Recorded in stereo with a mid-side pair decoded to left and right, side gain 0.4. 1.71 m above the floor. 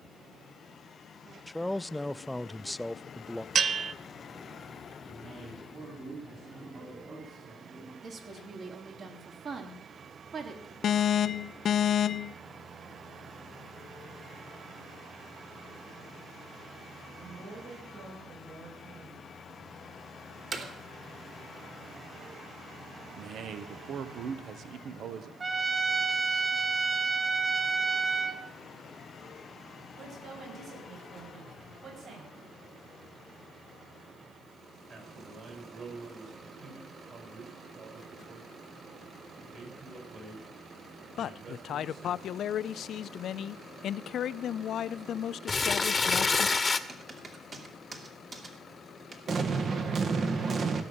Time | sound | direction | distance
1.5 | a man speaking | 10° left | 0.5 m
3.5 | a bell | 50° right | 0.8 m
5.1 | a man speaking | 45° right | 5.5 m
8.0 | a woman speaking | 55° right | 3.5 m
10.8 | an alarm | 60° left | 0.6 m
17.2 | a woman speaking | 70° right | 6.5 m
20.5 | hammering | 45° right | 3.5 m
23.1 | a man speaking | 70° right | 1.2 m
25.4 | a trumpet | 30° right | 1.9 m
30.0 | a woman speaking | 65° right | 9.5 m
34.9 | a man speaking | 50° right | 8.5 m
41.2 | a man speaking | 70° left | 0.5 m
45.5 | crumpling | 30° left | 1.1 m
46.9 | typing on a keyboard | 40° right | 2.5 m
49.3 | an explosion | 55° right | 1.8 m